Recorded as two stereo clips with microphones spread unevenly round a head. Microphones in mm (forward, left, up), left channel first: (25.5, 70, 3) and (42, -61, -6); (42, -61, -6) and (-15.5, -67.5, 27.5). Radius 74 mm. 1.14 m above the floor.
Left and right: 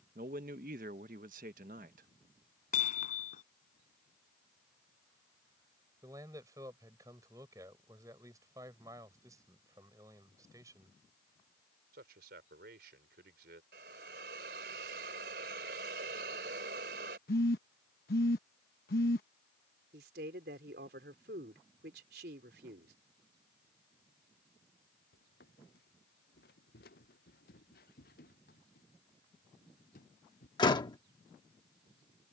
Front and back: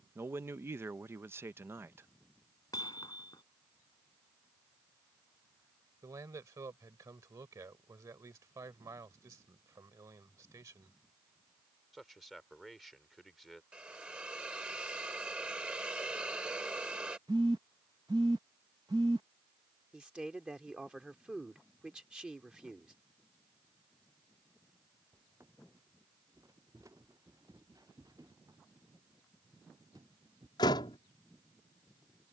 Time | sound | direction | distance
0.1 | a man speaking | 120° right | ?
2.7 | hammering | 80° left | ?
6.0 | a man speaking | 155° right | ?
11.9 | a man speaking | 90° right | ?
13.7 | a hiss | 110° right | ?
17.3 | a phone buzzing | 120° left | ?
19.9 | a woman speaking | 100° right | ?
25.1 | footsteps | 120° left | ?
30.6 | a door slam | 40° left | ?